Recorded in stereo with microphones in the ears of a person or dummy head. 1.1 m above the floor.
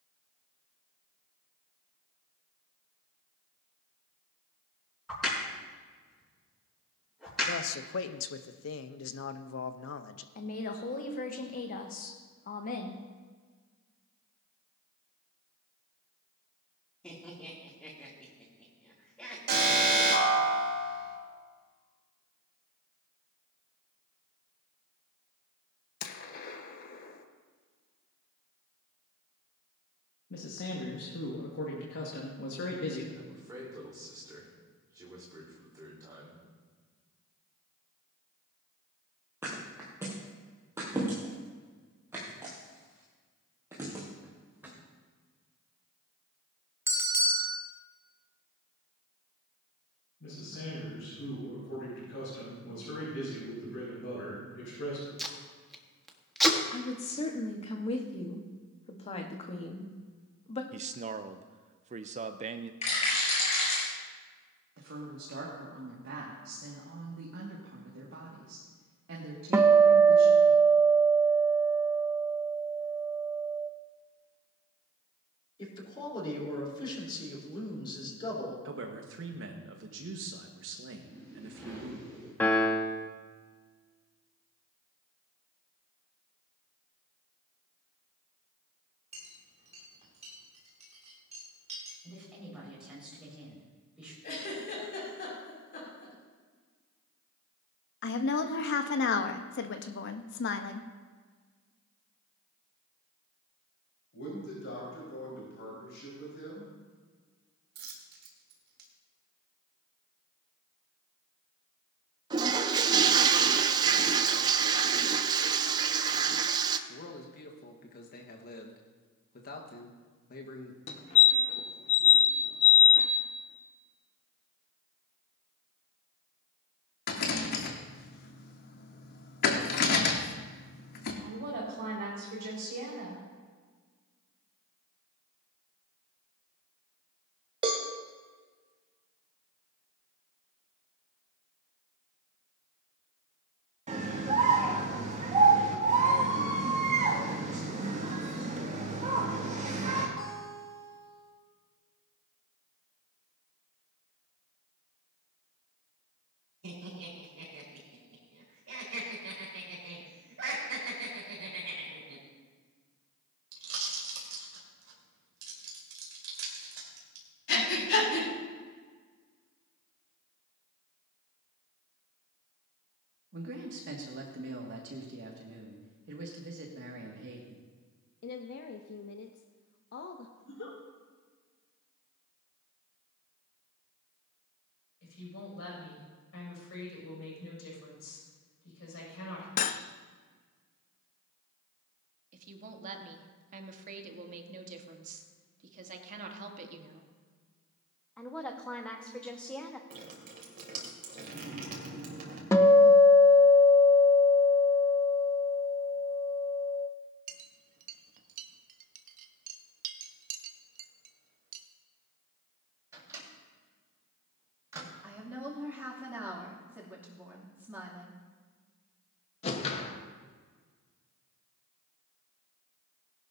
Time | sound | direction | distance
5.1 | a crack | 5° right (ahead or behind) | 4 m
7.5 | a man speaking | 80° left | 0.8 m
10.3 | a woman speaking | 50° left (ahead or behind) | 1.0 m
17.0 | laughter | 15° left (ahead or behind) | 3 m
19.5 | an alarm | 45° right (ahead or behind) | 2 m
26.0 | a gunshot | 40° left (ahead or behind) | 1.1 m
30.3 | a man speaking | 60° left (ahead or behind) | 1.6 m
33.1 | a man speaking | 10° right (ahead or behind) | 3.5 m
39.4 | a thud | 5° right (ahead or behind) | 3 m
44.2 | a drawer | centre (ahead or behind) | 2 m
46.9 | a bell | 5° right (ahead or behind) | 1.0 m
50.2 | a man speaking | 75° left (ahead or behind) | 6 m
55.2 | tape being pulled | 5° right (ahead or behind) | 1.4 m
56.7 | a woman speaking | 40° left (ahead or behind) | 1.3 m
60.7 | a man speaking | 30° right (ahead or behind) | 0.6 m
62.8 | a rattle | 45° left (ahead or behind) | 5.5 m
64.8 | a woman speaking | 60° right (ahead or behind) | 2.0 m
69.5 | a guitar | 5° right (ahead or behind) | 0.6 m
75.6 | a man speaking | 15° left (ahead or behind) | 4 m
78.7 | a man speaking | 55° right (ahead or behind) | 1.4 m
81.0 | a whoosh | 20° left (ahead or behind) | 6 m
82.4 | a piano | 20° left (ahead or behind) | 0.7 m
89.1 | a clink | 25° right (ahead or behind) | 2.5 m
92.0 | a woman speaking | 5° left (ahead or behind) | 5 m
94.2 | a giggle | 55° left (ahead or behind) | 3 m
98.0 | a woman speaking | 70° left (ahead or behind) | 0.9 m
104.1 | a man speaking | 70° left (ahead or behind) | 4.5 m
107.8 | a dropped coin | 45° right (ahead or behind) | 1.5 m
112.3 | a toilet flushing | 30° right (ahead or behind) | 0.6 m
116.9 | a man speaking | 55° left (ahead or behind) | 1.3 m
120.9 | a fire alarm | 35° left (ahead or behind) | 1.4 m
127.1 | a rattle | 60° left (ahead or behind) | 1.2 m
131.2 | a woman speaking | 45° right (ahead or behind) | 5 m
137.6 | a cowbell | 20° right (ahead or behind) | 1.3 m
143.9 | a scream | 30° right (ahead or behind) | 1.9 m
150.2 | a guitar | 80° left | 4 m
156.6 | laughter | 70° right (ahead or behind) | 4.5 m
163.5 | a pop | 80° right | 2.5 m
167.5 | breathing | 60° left (ahead or behind) | 5.5 m
173.3 | a man speaking | 50° right (ahead or behind) | 2.0 m
178.2 | a woman speaking | 50° left (ahead or behind) | 0.6 m
180.4 | a giggle | 65° left (ahead or behind) | 6 m
185.0 | a woman speaking | 75° left (ahead or behind) | 6.5 m
189.6 | cutlery clinking | 50° left (ahead or behind) | 0.5 m
192.3 | a woman speaking | 55° right (ahead or behind) | 1.4 m
198.2 | a woman speaking | 15° left (ahead or behind) | 1.3 m
199.9 | dripping | 60° right (ahead or behind) | 2.5 m
202.5 | a guitar | 5° left (ahead or behind) | 0.7 m
207.3 | a clink | 55° right (ahead or behind) | 1.0 m
212.9 | a microwave | 25° right (ahead or behind) | 2.0 m
215.0 | a woman speaking | 20° right (ahead or behind) | 2.5 m
219.4 | a whoosh | 25° left (ahead or behind) | 1.2 m